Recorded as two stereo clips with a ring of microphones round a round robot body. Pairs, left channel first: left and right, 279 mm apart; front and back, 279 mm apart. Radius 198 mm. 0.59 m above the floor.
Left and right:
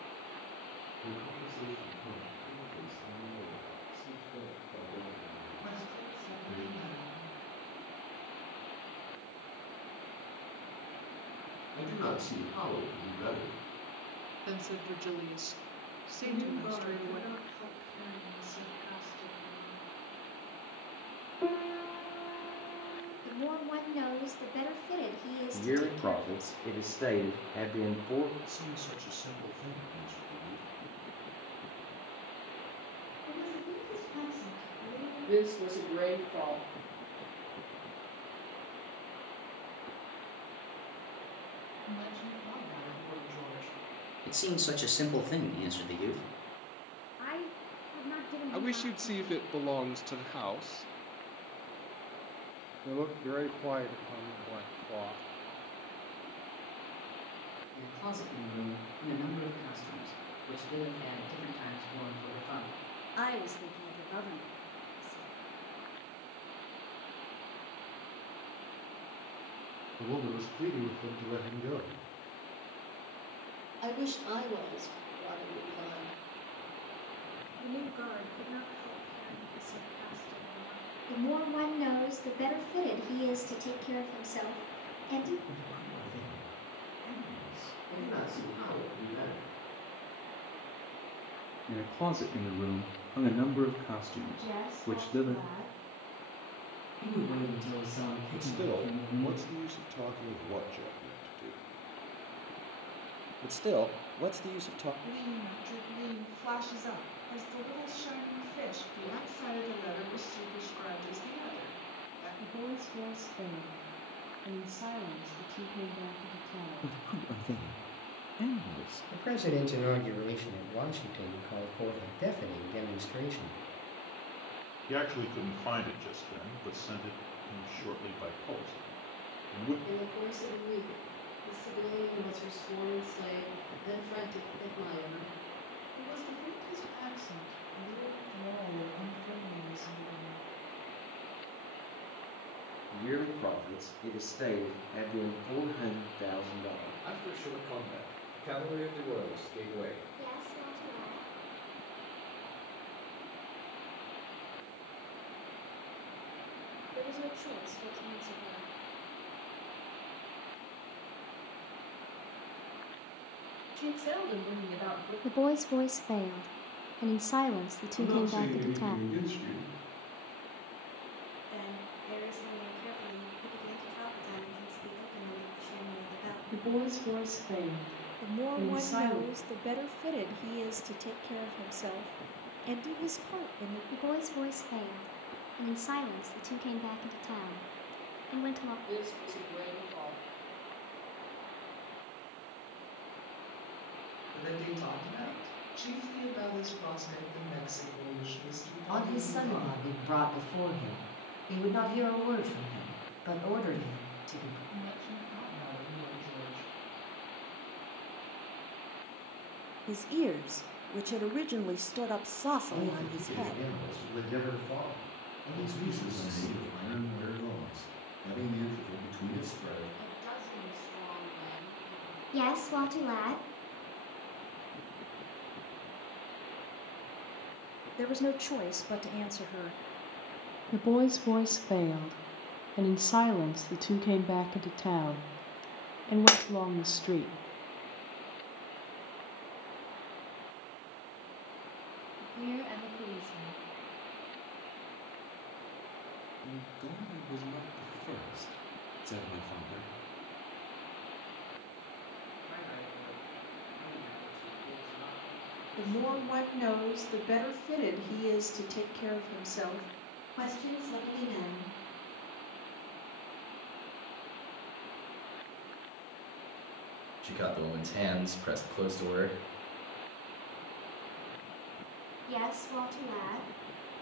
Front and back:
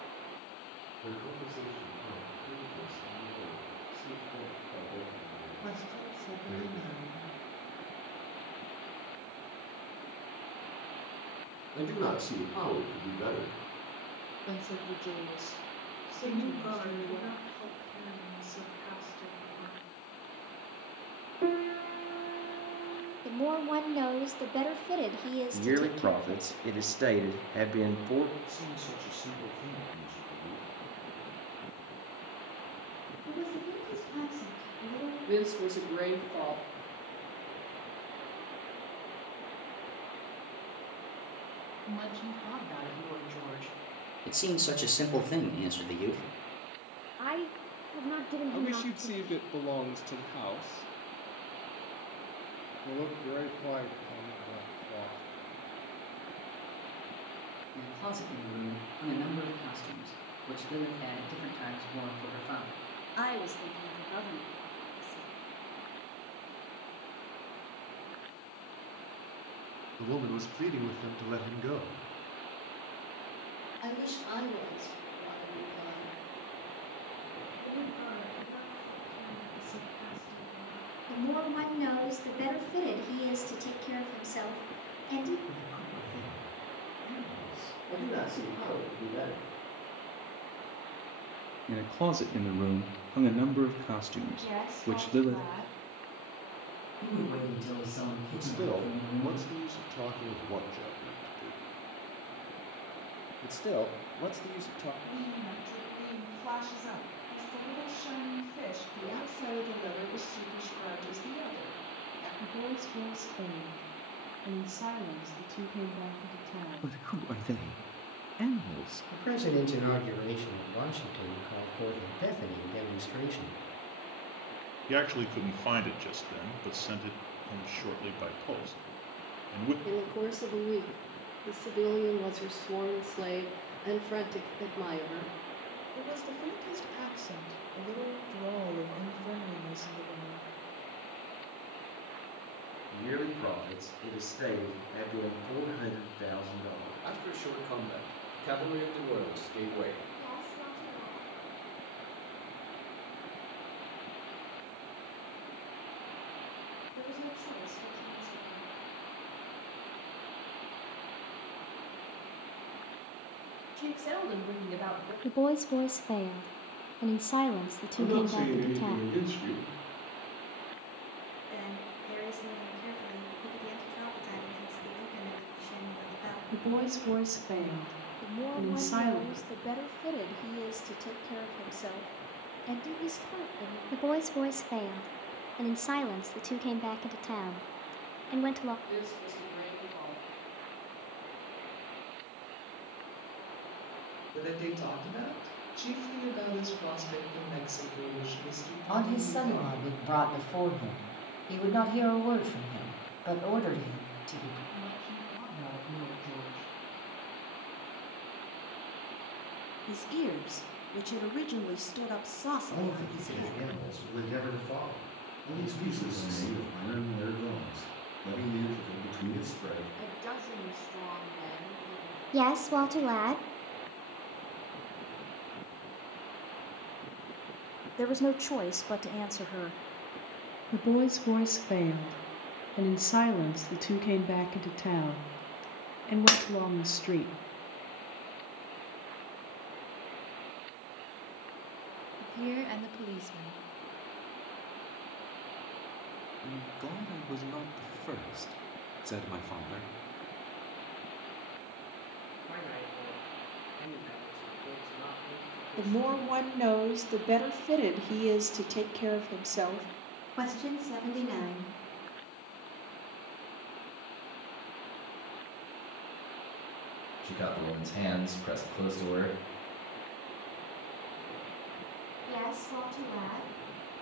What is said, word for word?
The conversation helped increase our knowledge. Significant diversity. Questions are very valuable. I do not see how it could be better. Answered Virgilius. A new guard would not help carrying the sick past anymore. The more one knows, the better fitted he is to Yearly take care of profits, it is stated, have been four. It seems such a simple thing, Mister Lee. It was the dentist absent. A little. This was a grave fault. Much you thought about it, Lord George. It seems such a simple thing, answered the youth. I have not given I wish you'd see if it belongs to the house. You look very white upon the black cloth. In a closet in the room hung a number of costumes, which Lilith had at different times worn for her father. I was thinking of the governor, he said. The woman was pleading with them to let him go. I wish I was, Robin replied. The new guard could not help carrying the sick cast anymore. The more one knows, the better fitted he is to take care of himself, and it... But the proper thing. Animals. I do not see how it could be better. In a closet in the room hung a number of costumes, yes, which Lilith... He would wait until he saw the kitchen. Still, what's the use of talking with what Jeff meant to do? But still, what's the use of talking? Gleam after gleam flashes up as the little shining fish. The outside of the letter was superscribed as the other. The boy's voice faded, and in silence the two came back into town. But who are they? Animals. The president's inauguration at Washington called forth a deafening demonstration. He actually couldn't find it just then, but sent it him shortly by post. And with in the course of a week, the civilian was her sworn slave and frantic admirer. There was the faintest accent, a little drawl of unfriendliness in the garb. Yearly profits, it is stated, have been four hundred thousand dollars. After a short combat, the cavalry of the Royals gave way. Yes, not too bad. There was no choice but to answer her. She excelled in bringing about... The boy's voice failed, and in silence the two came back into town. Against you. Then, carelessly and carefully, he began to drop the diamonds into the opening of the chamois of the belt. The boy's voice failed. The more one knows, the better fitted he is to take care of himself and do his part in the... The boy's voice failed, and in silence the two came back into town and went along... This was a grave fault. What had they talked about? Chiefly about his prospect in Mexico, which Mister On his son-in-law be brought before him. He would not hear a word from him, but ordered him to be... Much you thought about it, Lord George. His ears, which had originally stood up saucily on his head... animals will endeavor to follow. All these pieces are made of iron-wire gauze, having the interval between its thread... A dozen strong men could not... Yes, Walter lad. There was no choice but to answer her. The boy's voice failed, and in silence the two came back into town and went along the street. The peer and the policeman. I'm glad I was not the first, said my father. Finite worth. Any magnitude was not made for personal... The more one knows, the better fitted he is to take care of himself. Question seventy-nine. She caught the woman's hands, pressed close to her. Yes, Walter lad.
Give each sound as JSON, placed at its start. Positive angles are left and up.
{"t": 1.0, "sound": "a man speaking", "azimuth_deg": 70, "distance_m": 7.0}
{"t": 5.6, "sound": "a woman speaking", "azimuth_deg": 75, "distance_m": 6.5}
{"t": 11.8, "sound": "a man speaking", "azimuth_deg": 75, "distance_m": 5.5}
{"t": 14.5, "sound": "a woman speaking", "azimuth_deg": -70, "distance_m": 1.2}
{"t": 16.2, "sound": "a woman speaking", "azimuth_deg": 45, "distance_m": 5.5}
{"t": 21.4, "sound": "a piano", "azimuth_deg": 180, "distance_m": 0.8}
{"t": 23.2, "sound": "a woman speaking", "azimuth_deg": 110, "distance_m": 1.1}
{"t": 25.5, "sound": "a man speaking", "azimuth_deg": 170, "distance_m": 1.0}
{"t": 28.4, "sound": "a man speaking", "azimuth_deg": -105, "distance_m": 3.0}
{"t": 33.3, "sound": "a woman speaking", "azimuth_deg": 65, "distance_m": 4.0}
{"t": 35.3, "sound": "a woman speaking", "azimuth_deg": -135, "distance_m": 1.2}
{"t": 41.9, "sound": "a woman speaking", "azimuth_deg": 90, "distance_m": 5.5}
{"t": 44.2, "sound": "a man speaking", "azimuth_deg": 55, "distance_m": 1.8}
{"t": 47.2, "sound": "a woman speaking", "azimuth_deg": 120, "distance_m": 0.7}
{"t": 48.5, "sound": "a man speaking", "azimuth_deg": 5, "distance_m": 0.6}
{"t": 52.9, "sound": "a man speaking", "azimuth_deg": -15, "distance_m": 0.8}
{"t": 57.7, "sound": "a man speaking", "azimuth_deg": 70, "distance_m": 5.5}
{"t": 63.2, "sound": "a woman speaking", "azimuth_deg": 45, "distance_m": 1.4}
{"t": 70.0, "sound": "a man speaking", "azimuth_deg": -160, "distance_m": 1.2}
{"t": 73.8, "sound": "a woman speaking", "azimuth_deg": -25, "distance_m": 4.5}
{"t": 77.6, "sound": "a woman speaking", "azimuth_deg": -60, "distance_m": 4.5}
{"t": 81.1, "sound": "a woman speaking", "azimuth_deg": 50, "distance_m": 4.5}
{"t": 85.5, "sound": "a man speaking", "azimuth_deg": 35, "distance_m": 5.5}
{"t": 87.9, "sound": "a man speaking", "azimuth_deg": 60, "distance_m": 8.0}
{"t": 91.7, "sound": "a man speaking", "azimuth_deg": 160, "distance_m": 0.7}
{"t": 94.4, "sound": "a woman speaking", "azimuth_deg": -150, "distance_m": 1.9}
{"t": 97.0, "sound": "a man speaking", "azimuth_deg": 45, "distance_m": 4.5}
{"t": 98.3, "sound": "a man speaking", "azimuth_deg": -120, "distance_m": 1.1}
{"t": 103.4, "sound": "a man speaking", "azimuth_deg": -40, "distance_m": 0.7}
{"t": 105.0, "sound": "a woman speaking", "azimuth_deg": -95, "distance_m": 3.5}
{"t": 108.9, "sound": "a woman speaking", "azimuth_deg": 65, "distance_m": 6.0}
{"t": 112.4, "sound": "a woman speaking", "azimuth_deg": -140, "distance_m": 1.0}
{"t": 116.8, "sound": "a man speaking", "azimuth_deg": 80, "distance_m": 0.7}
{"t": 119.1, "sound": "a man speaking", "azimuth_deg": 40, "distance_m": 2.5}
{"t": 124.9, "sound": "a man speaking", "azimuth_deg": 165, "distance_m": 1.0}
{"t": 129.8, "sound": "a woman speaking", "azimuth_deg": 95, "distance_m": 1.6}
{"t": 135.9, "sound": "a woman speaking", "azimuth_deg": 120, "distance_m": 2.0}
{"t": 142.9, "sound": "a man speaking", "azimuth_deg": 35, "distance_m": 3.5}
{"t": 147.0, "sound": "a man speaking", "azimuth_deg": -170, "distance_m": 1.8}
{"t": 150.2, "sound": "a woman speaking", "azimuth_deg": -35, "distance_m": 2.5}
{"t": 156.9, "sound": "a woman speaking", "azimuth_deg": -35, "distance_m": 1.8}
{"t": 163.8, "sound": "a woman speaking", "azimuth_deg": -115, "distance_m": 2.5}
{"t": 165.2, "sound": "a woman speaking", "azimuth_deg": 35, "distance_m": 0.6}
{"t": 168.0, "sound": "a man speaking", "azimuth_deg": 60, "distance_m": 7.5}
{"t": 171.5, "sound": "a woman speaking", "azimuth_deg": 55, "distance_m": 6.0}
{"t": 176.5, "sound": "a woman speaking", "azimuth_deg": -145, "distance_m": 1.2}
{"t": 178.2, "sound": "a woman speaking", "azimuth_deg": -55, "distance_m": 0.7}
{"t": 183.9, "sound": "a woman speaking", "azimuth_deg": 85, "distance_m": 0.9}
{"t": 188.9, "sound": "a woman speaking", "azimuth_deg": -15, "distance_m": 4.5}
{"t": 194.3, "sound": "a woman speaking", "azimuth_deg": 55, "distance_m": 8.0}
{"t": 198.9, "sound": "a woman speaking", "azimuth_deg": 75, "distance_m": 3.0}
{"t": 204.7, "sound": "a woman speaking", "azimuth_deg": -95, "distance_m": 2.5}
{"t": 209.9, "sound": "a woman speaking", "azimuth_deg": -10, "distance_m": 0.9}
{"t": 212.7, "sound": "a man speaking", "azimuth_deg": 50, "distance_m": 4.0}
{"t": 215.4, "sound": "a man speaking", "azimuth_deg": 50, "distance_m": 6.0}
{"t": 220.0, "sound": "a woman speaking", "azimuth_deg": 85, "distance_m": 5.5}
{"t": 222.3, "sound": "a woman speaking", "azimuth_deg": 105, "distance_m": 0.9}
{"t": 228.0, "sound": "a woman speaking", "azimuth_deg": 75, "distance_m": 0.8}
{"t": 230.7, "sound": "a woman speaking", "azimuth_deg": 25, "distance_m": 0.7}
{"t": 236.3, "sound": "breaking glass", "azimuth_deg": 10, "distance_m": 0.5}
{"t": 242.2, "sound": "a woman speaking", "azimuth_deg": -170, "distance_m": 0.7}
{"t": 246.4, "sound": "a man speaking", "azimuth_deg": 85, "distance_m": 1.3}
{"t": 252.5, "sound": "a man speaking", "azimuth_deg": 75, "distance_m": 6.0}
{"t": 255.8, "sound": "a woman speaking", "azimuth_deg": 120, "distance_m": 1.4}
{"t": 260.4, "sound": "a woman speaking", "azimuth_deg": 90, "distance_m": 7.0}
{"t": 267.2, "sound": "a man speaking", "azimuth_deg": -55, "distance_m": 2.0}
{"t": 272.3, "sound": "a woman speaking", "azimuth_deg": -55, "distance_m": 4.0}